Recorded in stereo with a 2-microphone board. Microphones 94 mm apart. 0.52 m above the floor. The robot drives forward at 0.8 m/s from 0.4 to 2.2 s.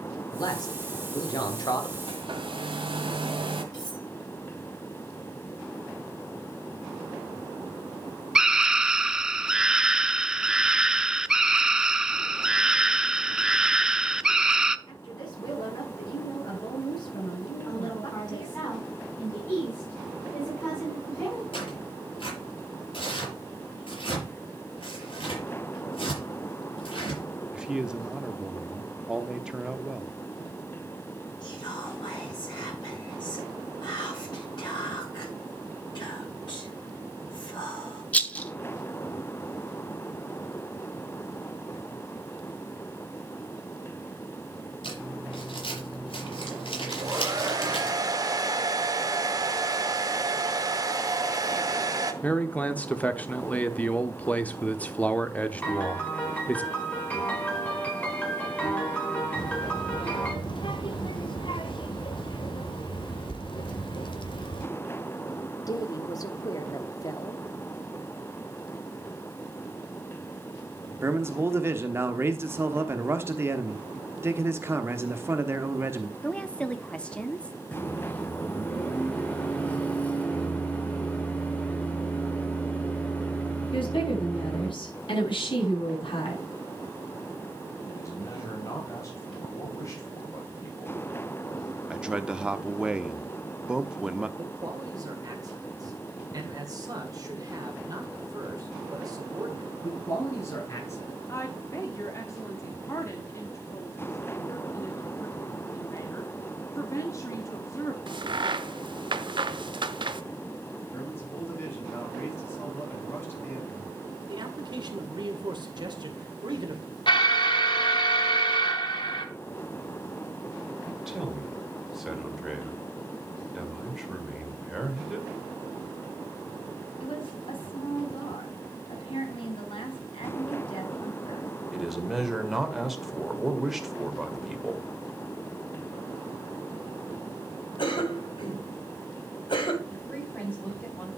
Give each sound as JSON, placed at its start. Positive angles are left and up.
{"t": 0.3, "sound": "a man speaking", "side_deg": 45, "distance_m": 1.8}
{"t": 2.1, "sound": "a hair dryer", "side_deg": -75, "distance_m": 1.9}
{"t": 3.7, "sound": "cutlery clinking", "side_deg": 50, "distance_m": 7.5}
{"t": 8.3, "sound": "a scream", "side_deg": -5, "distance_m": 0.7}
{"t": 14.9, "sound": "a woman speaking", "side_deg": 50, "distance_m": 7.0}
{"t": 17.6, "sound": "a woman speaking", "side_deg": 25, "distance_m": 4.0}
{"t": 21.5, "sound": "tearing paper", "side_deg": 70, "distance_m": 6.0}
{"t": 27.5, "sound": "a man speaking", "side_deg": -10, "distance_m": 0.7}
{"t": 31.4, "sound": "whispering", "side_deg": 55, "distance_m": 6.5}
{"t": 38.1, "sound": "a rattle", "side_deg": 15, "distance_m": 0.8}
{"t": 44.8, "sound": "crumpling", "side_deg": 70, "distance_m": 5.5}
{"t": 46.9, "sound": "a hair dryer", "side_deg": -40, "distance_m": 1.1}
{"t": 52.2, "sound": "a man speaking", "side_deg": 15, "distance_m": 1.0}
{"t": 55.6, "sound": "a piano", "side_deg": 20, "distance_m": 4.0}
{"t": 59.4, "sound": "a child speaking", "side_deg": 65, "distance_m": 1.6}
{"t": 65.7, "sound": "a woman speaking", "side_deg": 45, "distance_m": 1.0}
{"t": 71.0, "sound": "a man speaking", "side_deg": -25, "distance_m": 1.1}
{"t": 76.2, "sound": "a woman speaking", "side_deg": 15, "distance_m": 1.0}
{"t": 77.7, "sound": "a microwave", "side_deg": 15, "distance_m": 1.8}
{"t": 83.7, "sound": "a woman speaking", "side_deg": 65, "distance_m": 5.5}
{"t": 87.9, "sound": "a man speaking", "side_deg": 35, "distance_m": 3.5}
{"t": 91.9, "sound": "a man speaking", "side_deg": -10, "distance_m": 0.7}
{"t": 94.4, "sound": "a man speaking", "side_deg": -45, "distance_m": 1.9}
{"t": 99.8, "sound": "a man speaking", "side_deg": 30, "distance_m": 6.5}
{"t": 101.3, "sound": "a woman speaking", "side_deg": 35, "distance_m": 1.4}
{"t": 108.1, "sound": "a crack", "side_deg": -60, "distance_m": 0.7}
{"t": 110.9, "sound": "a man speaking", "side_deg": 25, "distance_m": 4.5}
{"t": 114.3, "sound": "a man speaking", "side_deg": -55, "distance_m": 2.0}
{"t": 117.1, "sound": "an alarm", "side_deg": 60, "distance_m": 1.7}
{"t": 120.8, "sound": "a man speaking", "side_deg": -5, "distance_m": 2.0}
{"t": 127.0, "sound": "a woman speaking", "side_deg": 75, "distance_m": 3.5}
{"t": 131.7, "sound": "a man speaking", "side_deg": 0, "distance_m": 1.8}
{"t": 137.8, "sound": "a cough", "side_deg": 65, "distance_m": 3.0}
{"t": 139.9, "sound": "a woman speaking", "side_deg": 20, "distance_m": 4.0}